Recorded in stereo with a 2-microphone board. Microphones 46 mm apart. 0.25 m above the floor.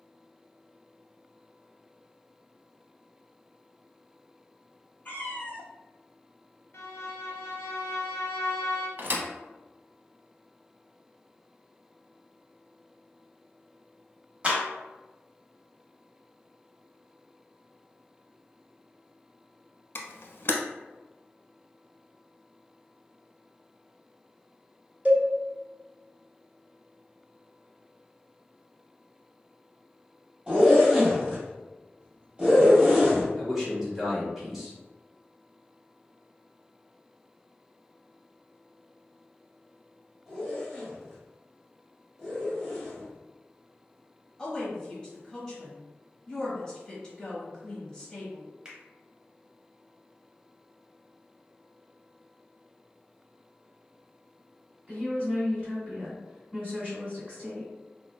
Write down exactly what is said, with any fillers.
I wish him to die in peace. Away with you to the coachman. You're best fit to go and clean the stable. Here was no utopia, no socialistic state.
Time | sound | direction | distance
5.0 | a cat meowing | 40° left (ahead or behind) | 0.6 m
6.7 | a violin | 70° left (ahead or behind) | 0.5 m
9.0 | a thud | 50° right (ahead or behind) | 0.5 m
14.4 | a clap | 25° right (ahead or behind) | 0.9 m
19.9 | a camera shutter | 55° left (ahead or behind) | 0.5 m
25.1 | a cowbell | 30° right (ahead or behind) | 1.0 m
30.5 | a zipper | 25° right (ahead or behind) | 1.5 m
33.4 | a man speaking | 5° right (ahead or behind) | 1.1 m
40.3 | a zipper | centre (ahead or behind) | 1.4 m
44.4 | a woman speaking | 15° left (ahead or behind) | 1.1 m
48.6 | a finger snap | 15° right (ahead or behind) | 0.9 m
54.9 | a woman speaking | 25° right (ahead or behind) | 1.4 m